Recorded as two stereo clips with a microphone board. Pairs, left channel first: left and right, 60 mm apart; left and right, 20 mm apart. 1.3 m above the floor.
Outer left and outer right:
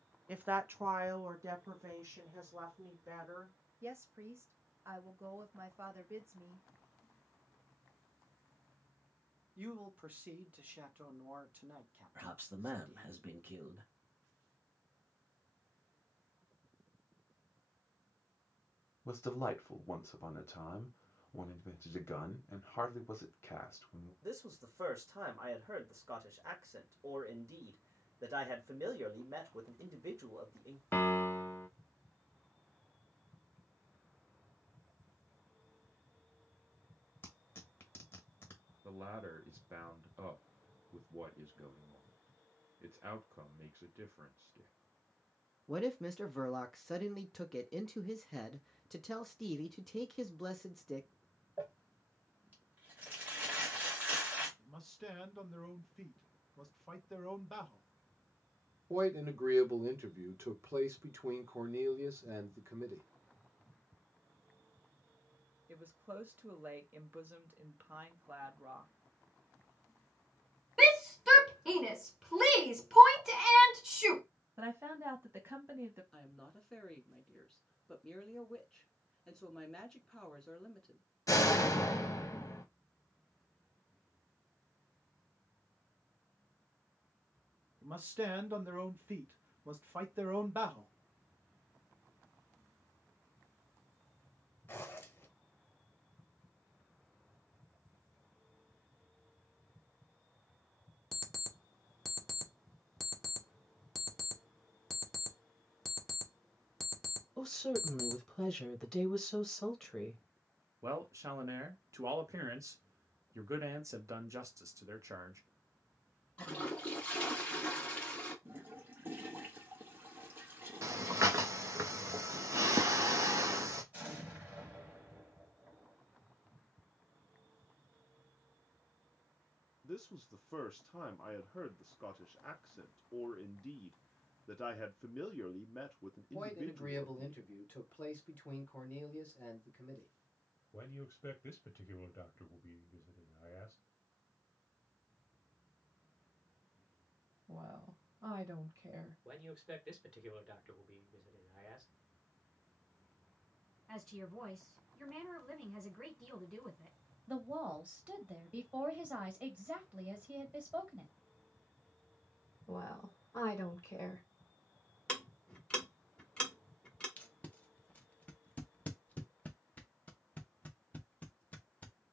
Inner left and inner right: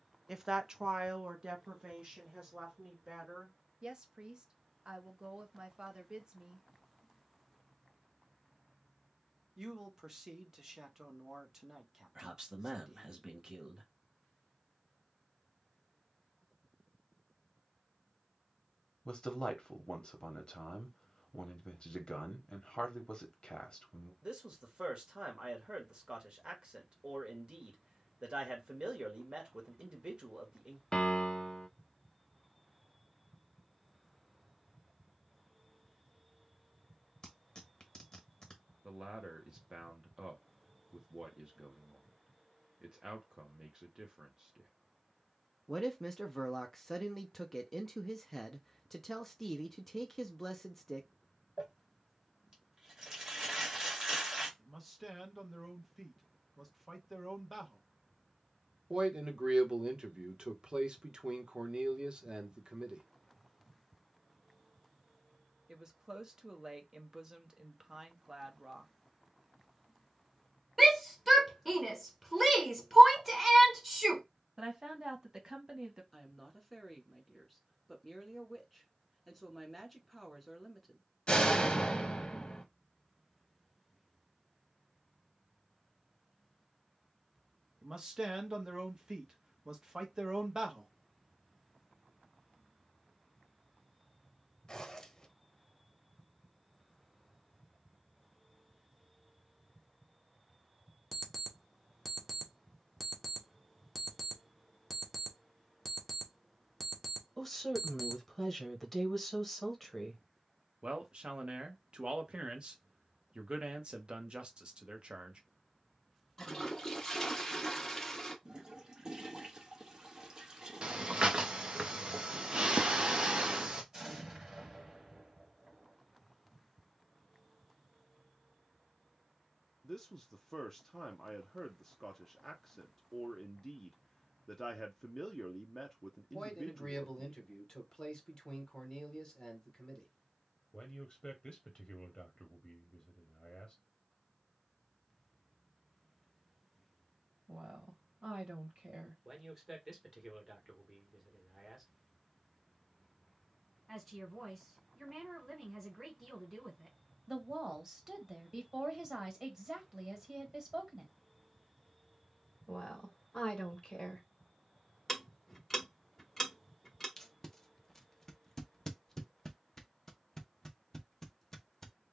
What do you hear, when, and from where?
0.3 s a woman speaking: 20° right (ahead or behind), 0.6 m; by 3.5 s 45° right (ahead or behind), 1.6 m
3.8 s a woman speaking: 45° right (ahead or behind), 0.8 m
9.6 s a man speaking: 25° right (ahead or behind), 1.0 m
12.2 s a man speaking: 40° right (ahead or behind), 0.9 m
19.1 s a man speaking: 45° left (ahead or behind), 1.1 m
24.2 s a man speaking: 55° right (ahead or behind), 1.4 m
30.9 s a piano: 40° left (ahead or behind), 0.6 m
37.2 s tearing paper: 40° left (ahead or behind), 1.3 m
38.8 s a man speaking: 40° right (ahead or behind), 0.7 m
45.7 s a man speaking: 5° left (ahead or behind), 0.5 m
51.6 s crumpling: 30° right (ahead or behind), 1.6 m
54.6 s a man speaking: 5° left (ahead or behind), 0.8 m
58.9 s a man speaking: 45° right (ahead or behind), 0.9 m
65.7 s a woman speaking: 35° right (ahead or behind), 0.8 m
70.8 s a shout: 10° right (ahead or behind), 1.4 m
74.6 s a woman speaking: 40° right (ahead or behind), 1.3 m
76.1 s a woman speaking: 5° left (ahead or behind), 1.6 m
81.3 s a door slam: 60° left (ahead or behind), 0.8 m
87.8 s a man speaking: 35° right (ahead or behind), 1.1 m
94.7 s a zipper: 35° left (ahead or behind), 0.8 m
101.1 s an alarm clock: 5° left (ahead or behind), 0.8 m
107.4 s a woman speaking: 5° left (ahead or behind), 1.1 m
110.8 s a man speaking: 60° right (ahead or behind), 0.9 m
116.4 s a toilet flushing: 25° left (ahead or behind), 1.0 m
118.5 s a toilet flushing: 35° right (ahead or behind), 0.8 m
120.8 s breathing: 55° right (ahead or behind), 0.8 m
123.9 s an explosion: 30° right (ahead or behind), 1.6 m
129.8 s a man speaking: 10° left (ahead or behind), 0.5 m
136.3 s a man speaking: 30° left (ahead or behind), 1.3 m
140.7 s a man speaking: 40° left (ahead or behind), 0.8 m
147.5 s a woman speaking: 60° right (ahead or behind), 1.1 m
149.2 s a man speaking: 15° right (ahead or behind), 1.5 m
153.9 s a woman speaking: 5° left (ahead or behind), 1.7 m
157.3 s a woman speaking: 20° right (ahead or behind), 1.5 m
162.7 s a woman speaking: 45° left (ahead or behind), 1.1 m
165.1 s ticking: 15° left (ahead or behind), 1.2 m
167.2 s tape being pulled: 25° left (ahead or behind), 0.7 m